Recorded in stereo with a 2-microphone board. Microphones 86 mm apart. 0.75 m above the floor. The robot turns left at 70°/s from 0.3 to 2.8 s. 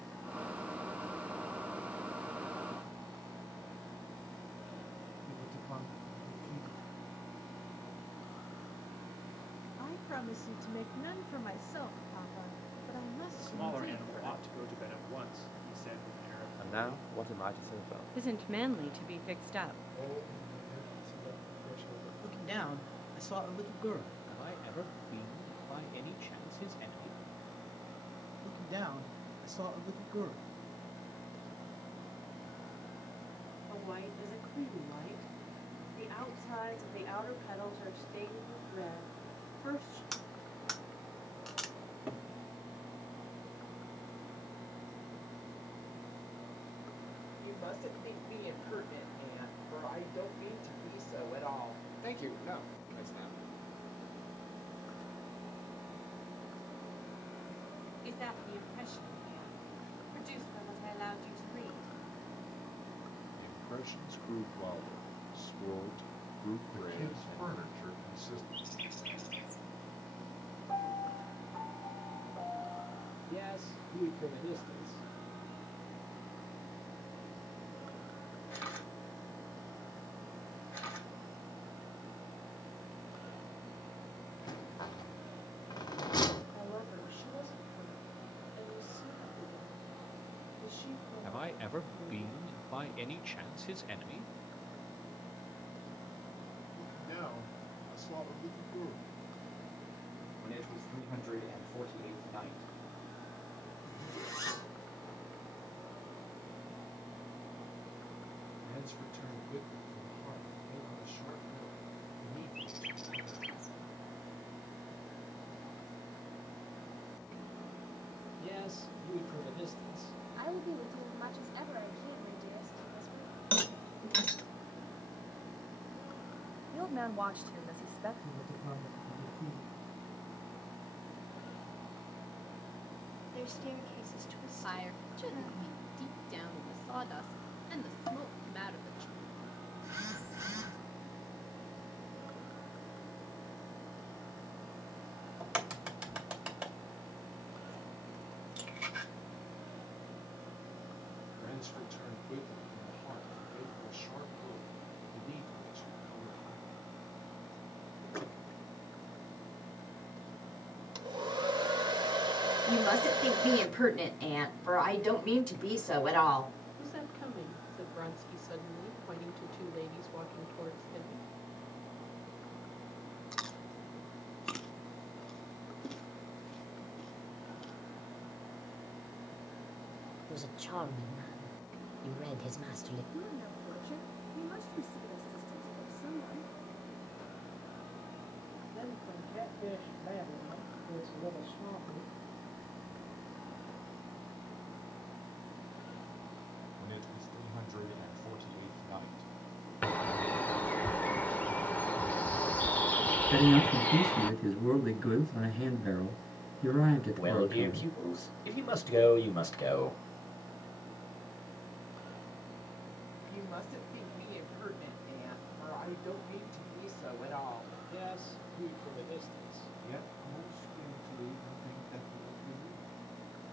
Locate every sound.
5.3 s a man speaking: 20° left (ahead or behind), 6 m
9.8 s a woman speaking: 40° left (ahead or behind), 1.0 m
13.3 s a man speaking: 10° right (ahead or behind), 1.9 m
16.6 s a man speaking: 25° left (ahead or behind), 0.7 m
18.1 s a woman speaking: 15° right (ahead or behind), 0.7 m
19.9 s a man speaking: 10° left (ahead or behind), 4 m
22.2 s a man speaking: 10° left (ahead or behind), 1.0 m
24.3 s a man speaking: 35° left (ahead or behind), 0.7 m
28.4 s a man speaking: 55° right (ahead or behind), 1.0 m
33.7 s a woman speaking: 35° left (ahead or behind), 5 m
40.1 s cutlery clinking: 5° left (ahead or behind), 1.1 m
41.8 s a cupboard door: 20° right (ahead or behind), 1.9 m
47.4 s a woman speaking: 35° left (ahead or behind), 3 m
52.0 s a man speaking: 30° left (ahead or behind), 1.9 m
58.0 s a woman speaking: 10° left (ahead or behind), 3.5 m
63.4 s a man speaking: 55° left (ahead or behind), 1.0 m
66.7 s a man speaking: 10° right (ahead or behind), 3 m
68.5 s a bird: 15° left (ahead or behind), 5 m
70.7 s a piano: 15° left (ahead or behind), 6 m
73.3 s a man speaking: 30° left (ahead or behind), 7 m
78.5 s a camera shutter: 25° left (ahead or behind), 5 m
84.5 s a rattle: 60° left (ahead or behind), 0.8 m
86.5 s a woman speaking: 30° left (ahead or behind), 3 m
91.2 s a man speaking: 10° left (ahead or behind), 0.6 m
96.8 s a man speaking: 45° left (ahead or behind), 2 m
100.4 s a man speaking: 5° left (ahead or behind), 4 m
103.8 s a zipper: 45° left (ahead or behind), 3.5 m
108.6 s a man speaking: 30° left (ahead or behind), 5 m
112.5 s a bird: 5° right (ahead or behind), 1.2 m
118.4 s a man speaking: 5° left (ahead or behind), 5 m
120.3 s a woman speaking: 60° right (ahead or behind), 1.3 m
123.5 s a rattle: 20° left (ahead or behind), 1.2 m
126.7 s a woman speaking: 15° right (ahead or behind), 0.5 m
128.2 s a man speaking: 5° right (ahead or behind), 3.5 m
133.3 s a woman speaking: 20° left (ahead or behind), 5.5 m
134.6 s a woman speaking: 10° left (ahead or behind), 0.8 m
138.1 s dishes clattering: 60° left (ahead or behind), 0.5 m
139.8 s a phone buzzing: 35° right (ahead or behind), 1.8 m
145.4 s a crack: 15° right (ahead or behind), 2.5 m
151.4 s a man speaking: 10° left (ahead or behind), 3 m
158.0 s a splash: 30° left (ahead or behind), 7 m
160.9 s a hair dryer: 75° right (ahead or behind), 0.9 m
162.7 s a woman speaking: 15° left (ahead or behind), 5 m
166.8 s a woman speaking: 5° left (ahead or behind), 2 m
173.3 s chewing: 10° left (ahead or behind), 0.6 m
180.3 s a woman speaking: 5° right (ahead or behind), 1.1 m
183.1 s a woman speaking: 35° left (ahead or behind), 7.5 m
188.7 s a man speaking: 15° left (ahead or behind), 2.0 m
192.5 s an explosion: 5° left (ahead or behind), 2.5 m
196.8 s a man speaking: 70° right (ahead or behind), 1.7 m
199.8 s a bird: 20° left (ahead or behind), 0.5 m
203.3 s a man speaking: 5° left (ahead or behind), 5 m
207.2 s a man speaking: 40° left (ahead or behind), 3 m
213.3 s a woman speaking: 35° left (ahead or behind), 4.5 m
217.9 s a man speaking: 15° left (ahead or behind), 3 m
219.8 s a man speaking: 30° left (ahead or behind), 5.5 m